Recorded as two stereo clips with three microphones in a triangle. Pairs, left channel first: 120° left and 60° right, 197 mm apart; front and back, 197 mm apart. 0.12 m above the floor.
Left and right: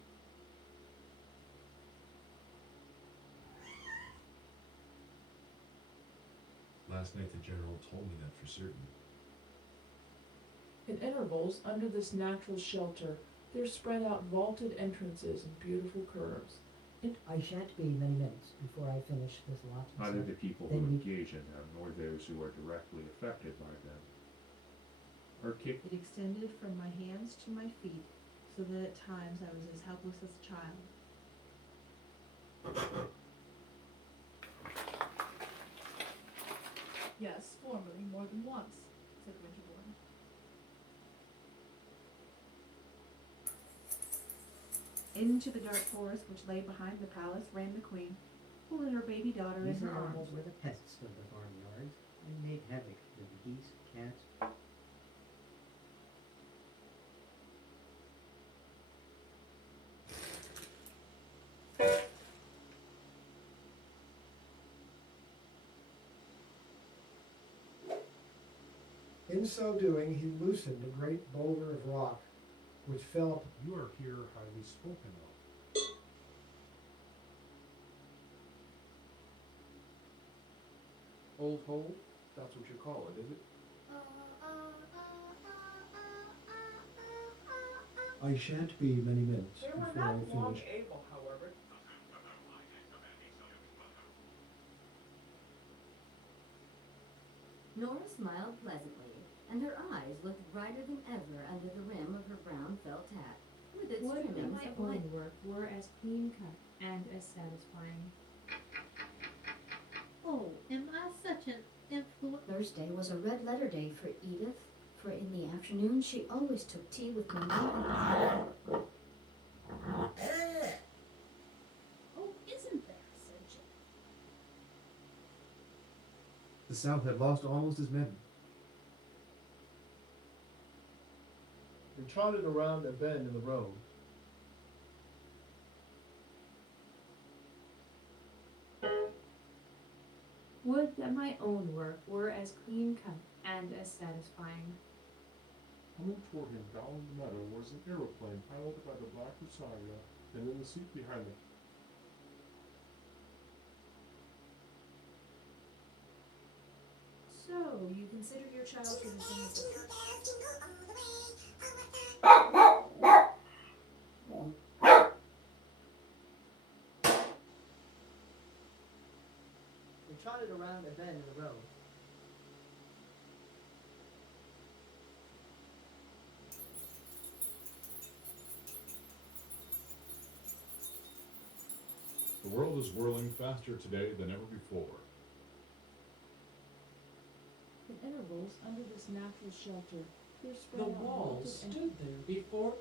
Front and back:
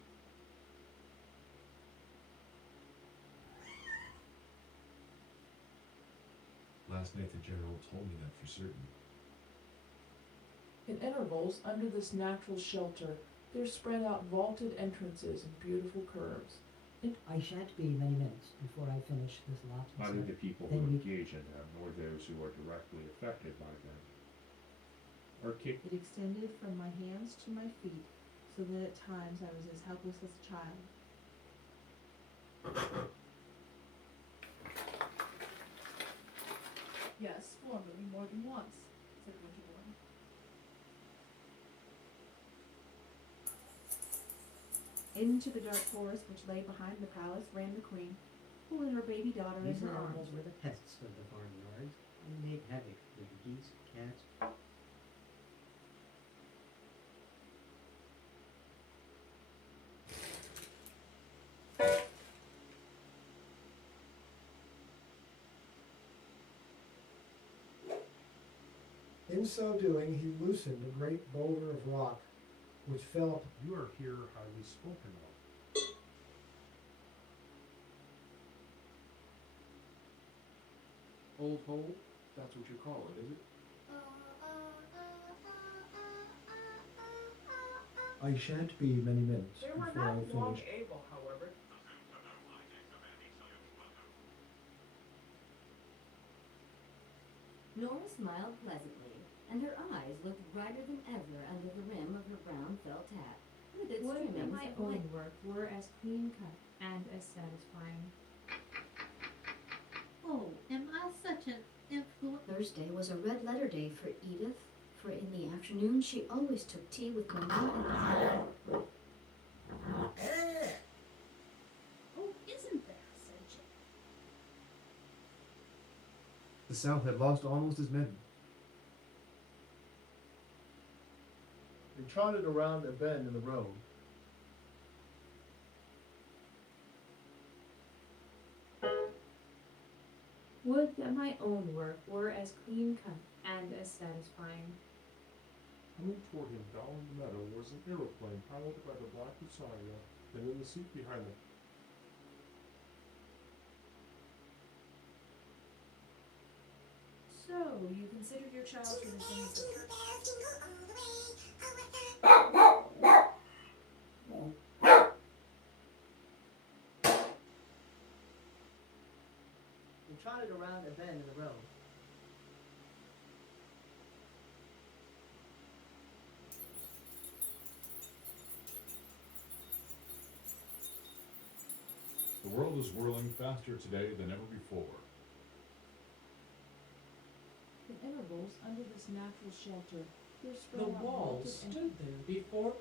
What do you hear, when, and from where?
3.4 s a cat meowing: 5° right, 1.4 m
6.9 s a man speaking: 40° right, 2 m
10.9 s a woman speaking: 70° right, 2.5 m
17.3 s a man speaking: 100° right, 1.6 m
20.0 s a man speaking: 170° right, 1.4 m
25.8 s a woman speaking: 165° right, 1.1 m
32.6 s breathing: 80° right, 1.0 m
34.4 s footsteps: 45° left, 1.0 m; by 37.1 s 20° right, 1.5 m
37.2 s a woman speaking: straight ahead, 1.9 m
43.5 s scissors: 130° left, 0.7 m
45.1 s a woman speaking: 20° left, 1.0 m
49.6 s a man speaking: 95° left, 1.2 m
54.4 s a thud: 10° right, 1.7 m
60.1 s crumpling: 175° right, 0.8 m
61.8 s a piano: 100° right, 1.3 m
67.8 s a whoosh: 5° right, 2.5 m
69.3 s a man speaking: 140° right, 2 m
73.6 s a man speaking: 95° left, 1.4 m
75.8 s a cowbell: 80° right, 2 m
81.4 s a woman speaking: 135° right, 1.4 m
83.9 s singing: 15° right, 2.0 m
88.2 s a man speaking: 80° right, 1.3 m
89.6 s a woman speaking: 80° right, 2.5 m
91.7 s whispering: 95° left, 1.5 m
97.8 s a woman speaking: straight ahead, 1.2 m
104.0 s a woman speaking: 95° left, 1.6 m
108.5 s ticking: 95° left, 0.8 m
110.2 s a woman speaking: 90° right, 2 m
112.5 s a woman speaking: 85° left, 1.6 m
117.3 s a zipper: straight ahead, 1.2 m
120.2 s a squeak: 5° right, 2.0 m
122.2 s a woman speaking: 55° right, 1.4 m
126.7 s a man speaking: 90° right, 1.1 m
131.9 s a man speaking: 105° right, 1.7 m
138.8 s a piano: 65° right, 1.2 m
140.6 s a woman speaking: 55° left, 1.3 m
145.9 s a man speaking: 120° right, 1.8 m
157.3 s a woman speaking: 105° right, 1.3 m
158.8 s singing: 120° right, 2 m
162.2 s a dog barking: 35° left, 0.7 m
167.0 s a clap: 20° right, 2 m
170.1 s a man speaking: 110° right, 1.6 m
176.5 s keys jangling: 55° right, 1.3 m
182.4 s a man speaking: 60° right, 1.9 m
187.9 s a woman speaking: 55° right, 2 m
190.7 s a woman speaking: 105° right, 1.9 m